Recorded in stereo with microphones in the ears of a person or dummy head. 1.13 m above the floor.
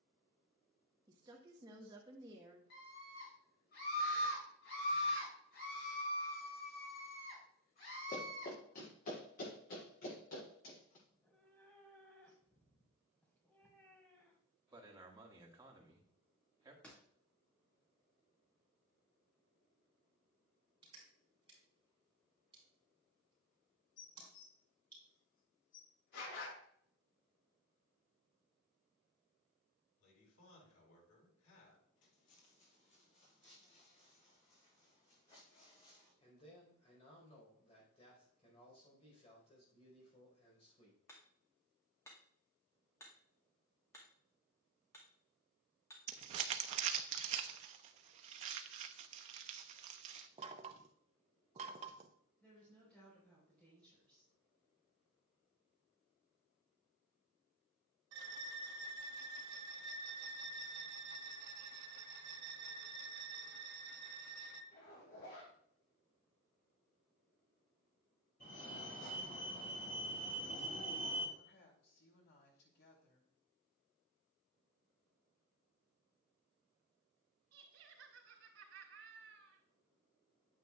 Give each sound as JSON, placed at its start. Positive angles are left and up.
{"t": 1.1, "sound": "a woman speaking", "side_deg": -20, "distance_m": 1.2}
{"t": 2.7, "sound": "a scream", "side_deg": 55, "distance_m": 4.0}
{"t": 8.1, "sound": "running footsteps", "side_deg": 55, "distance_m": 5.0}
{"t": 11.1, "sound": "a cat meowing", "side_deg": 5, "distance_m": 1.9}
{"t": 14.7, "sound": "a man speaking", "side_deg": -20, "distance_m": 1.9}
{"t": 16.8, "sound": "a door slam", "side_deg": 5, "distance_m": 2.0}
{"t": 20.8, "sound": "crushing", "side_deg": -25, "distance_m": 4.0}
{"t": 24.0, "sound": "dishes clattering", "side_deg": 85, "distance_m": 4.0}
{"t": 26.1, "sound": "a dog barking", "side_deg": 70, "distance_m": 5.5}
{"t": 30.0, "sound": "a man speaking", "side_deg": 85, "distance_m": 5.5}
{"t": 32.0, "sound": "footsteps", "side_deg": 40, "distance_m": 1.5}
{"t": 36.2, "sound": "a man speaking", "side_deg": 30, "distance_m": 4.5}
{"t": 41.1, "sound": "hammering", "side_deg": 15, "distance_m": 1.9}
{"t": 46.1, "sound": "crumpling", "side_deg": -45, "distance_m": 0.7}
{"t": 50.4, "sound": "knocking", "side_deg": -30, "distance_m": 0.7}
{"t": 52.4, "sound": "a woman speaking", "side_deg": 10, "distance_m": 4.0}
{"t": 58.1, "sound": "a violin", "side_deg": -65, "distance_m": 1.1}
{"t": 64.7, "sound": "a zipper", "side_deg": 60, "distance_m": 5.5}
{"t": 68.4, "sound": "a fire alarm", "side_deg": 40, "distance_m": 4.0}
{"t": 71.4, "sound": "a woman speaking", "side_deg": 60, "distance_m": 3.0}
{"t": 77.5, "sound": "laughter", "side_deg": -75, "distance_m": 2.5}